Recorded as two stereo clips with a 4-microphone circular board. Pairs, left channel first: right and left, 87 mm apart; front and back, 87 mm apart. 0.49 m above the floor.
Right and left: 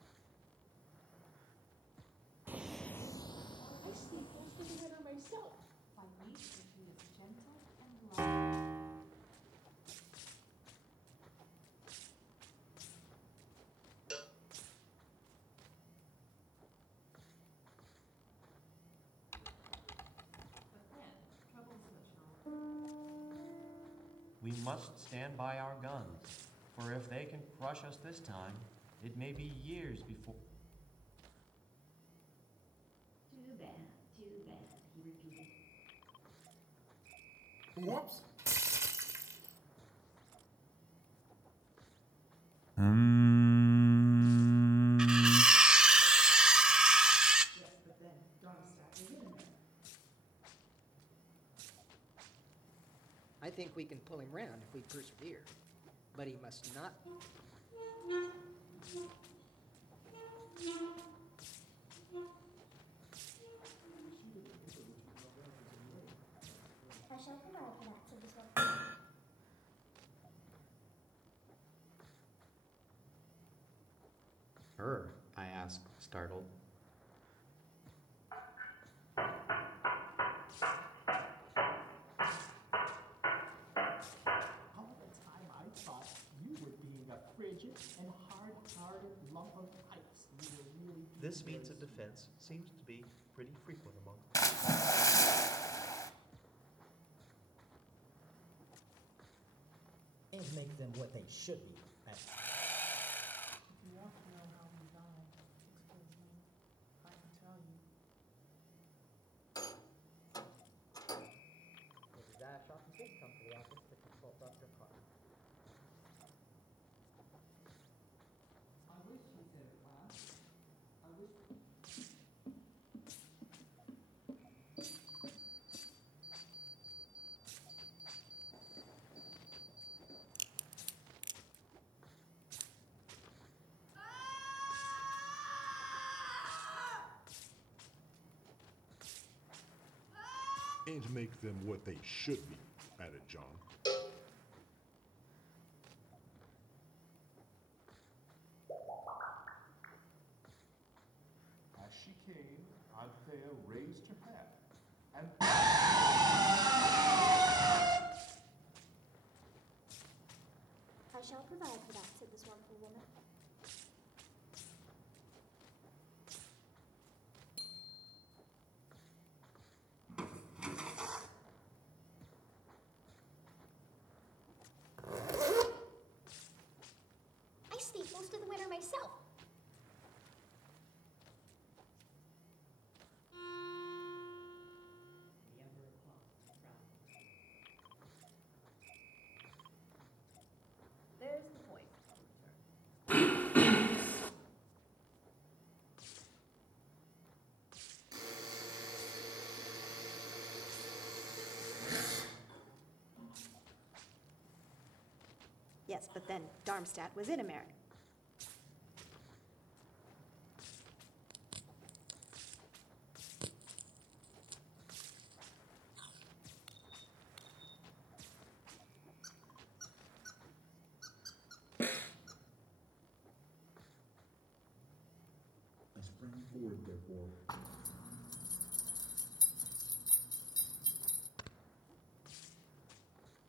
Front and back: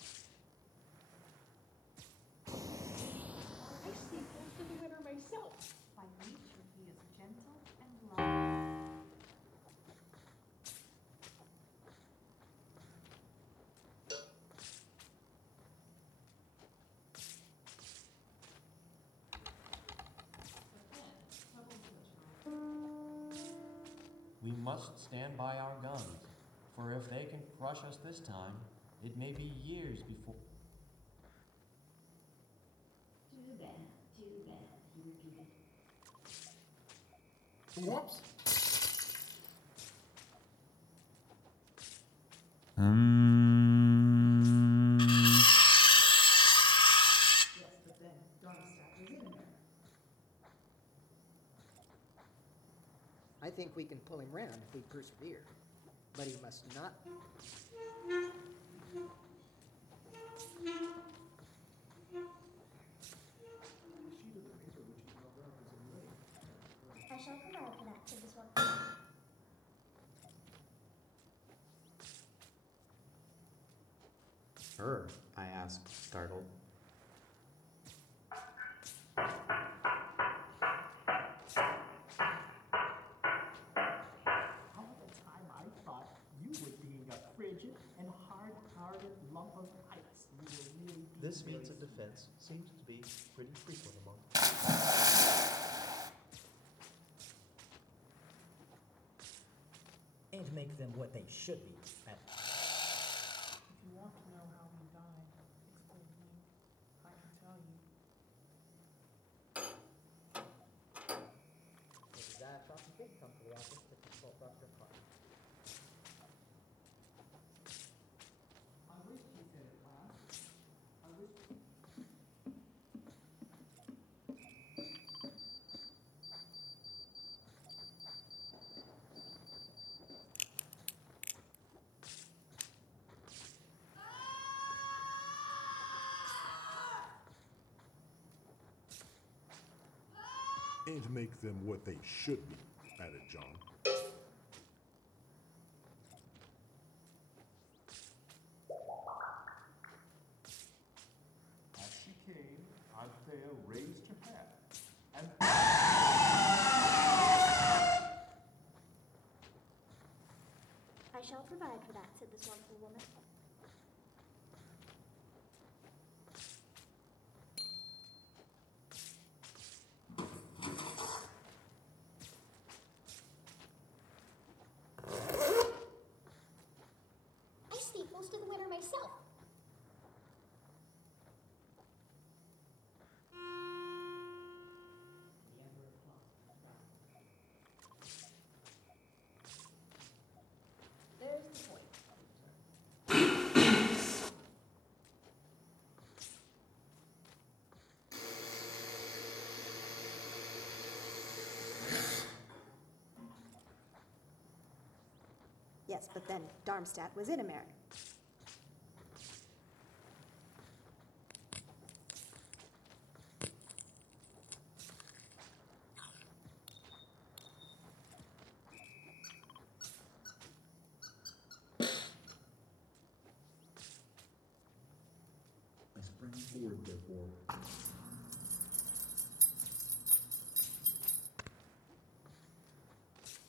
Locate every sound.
2.5 s footsteps: 145° left, 0.7 m; by 4.8 s 85° right, 2.5 m
3.8 s a woman speaking: 75° left, 1.6 m
6.0 s a woman speaking: 70° right, 4 m
8.2 s a piano: 115° left, 1.5 m
14.1 s a cowbell: 170° left, 0.8 m
19.3 s typing on a keyboard: 135° right, 0.9 m
20.7 s a woman speaking: 25° right, 5.5 m
22.4 s a piano: 65° right, 9.5 m
24.4 s a man speaking: 170° left, 2.5 m
29.3 s an explosion: 90° left, 1.5 m
33.3 s a woman speaking: 10° left, 6 m
37.8 s breaking glass: 35° left, 1.0 m
42.8 s singing: 35° right, 0.5 m
45.0 s cutlery clinking: 10° left, 1.0 m
47.5 s a woman speaking: 45° left, 5.5 m
53.4 s a man speaking: 10° right, 0.9 m
57.0 s a squeak: 85° right, 5 m
64.0 s a man speaking: 85° right, 7.5 m
67.1 s a woman speaking: 85° right, 2.5 m
68.6 s hammering: 150° left, 2 m
74.8 s a man speaking: 165° left, 1.6 m
78.3 s hammering: 45° right, 9.5 m
84.7 s a man speaking: 115° left, 3.5 m
91.2 s a man speaking: 175° right, 1.7 m
94.3 s a splash: 140° right, 1.7 m
100.3 s a man speaking: 125° left, 1.8 m
102.3 s sawing: 25° right, 1.1 m
103.7 s a woman speaking: 120° left, 3 m
109.5 s a rattle: 110° right, 0.8 m
112.2 s a man speaking: 30° right, 1.5 m
118.9 s a man speaking: 55° right, 4.5 m
121.5 s footsteps: 60° right, 2.5 m; by 125.8 s 125° right, 3.5 m
124.8 s an alarm clock: 40° right, 5.5 m
130.3 s a crack: 70° left, 0.5 m
133.9 s a shout: 5° left, 7.5 m
140.9 s a man speaking: 20° right, 0.8 m
143.8 s a cowbell: 120° right, 1.6 m
148.7 s a pop: 40° right, 4 m
151.8 s a man speaking: 130° left, 3.5 m
155.4 s a scream: 55° left, 4.5 m
161.1 s a woman speaking: 110° left, 1.7 m
167.6 s a bicycle bell: 90° right, 7 m
170.1 s crushing: 10° left, 2.5 m
175.0 s a zipper: 130° left, 1.7 m
177.7 s a woman speaking: 175° left, 2 m
183.3 s a violin: 125° right, 1.1 m
185.4 s a man speaking: 20° right, 9 m
191.2 s a woman speaking: 25° right, 3 m
193.1 s throat clearing: 80° right, 1.1 m
198.1 s a buzzer: 50° left, 7 m
202.5 s a toilet flushing: 65° right, 9 m
205.9 s a woman speaking: 170° left, 1.0 m
211.3 s chewing: 70° left, 0.5 m
216.7 s a squeak: 170° right, 3.5 m
219.2 s a squeak: 5° right, 1.9 m
221.8 s a snare drum: 25° right, 1.2 m
225.9 s a man speaking: 120° left, 7 m
227.5 s a zipper: 130° right, 1.1 m
231.4 s snoring: 120° right, 0.6 m